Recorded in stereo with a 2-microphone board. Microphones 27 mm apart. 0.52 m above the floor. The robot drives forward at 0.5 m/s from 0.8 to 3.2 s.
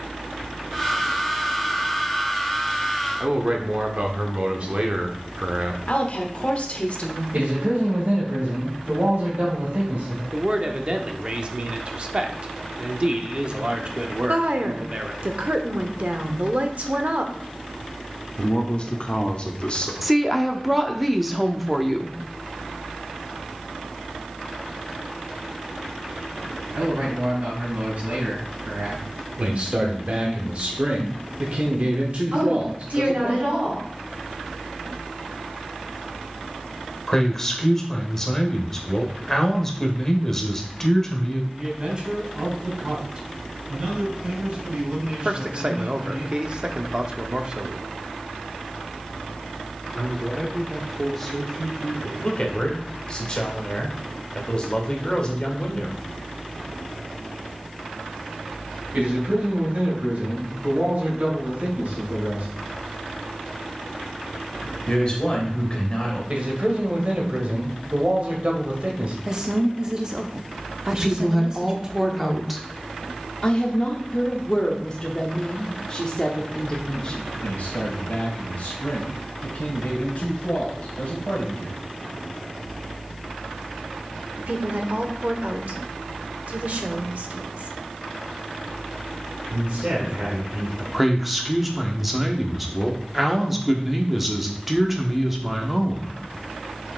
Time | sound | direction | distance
3.2 | a man speaking | 45° right (ahead or behind) | 1.2 m
5.9 | a woman speaking | 55° left (ahead or behind) | 1.1 m
7.3 | a man speaking | 60° right (ahead or behind) | 3.5 m
10.3 | a man speaking | 35° right (ahead or behind) | 1.0 m
14.3 | a woman speaking | 55° right (ahead or behind) | 1.1 m
18.4 | a man speaking | 45° left (ahead or behind) | 1.0 m
20.0 | a woman speaking | centre (ahead or behind) | 0.7 m
26.7 | a man speaking | 75° right (ahead or behind) | 3.5 m
29.4 | a man speaking | 50° right (ahead or behind) | 1.2 m
32.3 | a woman speaking | 70° right (ahead or behind) | 5 m
37.1 | a man speaking | 15° left (ahead or behind) | 1.5 m
41.5 | a man speaking | 40° right (ahead or behind) | 3.5 m
43.7 | a man speaking | 45° right (ahead or behind) | 4.5 m
45.2 | a man speaking | 30° right (ahead or behind) | 0.8 m
49.9 | a man speaking | 15° left (ahead or behind) | 1.2 m
52.2 | a man speaking | 35° left (ahead or behind) | 2.0 m
58.9 | a man speaking | 75° right (ahead or behind) | 4.5 m
64.9 | a man speaking | 35° left (ahead or behind) | 2.5 m
66.3 | a man speaking | 45° right (ahead or behind) | 1.9 m
69.3 | a woman speaking | 20° right (ahead or behind) | 0.7 m
70.9 | a woman speaking | 5° left (ahead or behind) | 1.1 m
73.4 | a woman speaking | 35° left (ahead or behind) | 1.2 m
77.4 | a man speaking | 75° left (ahead or behind) | 2 m
84.4 | a woman speaking | 60° right (ahead or behind) | 1.2 m
89.5 | a man speaking | 60° right (ahead or behind) | 1.8 m
90.9 | a man speaking | centre (ahead or behind) | 1.2 m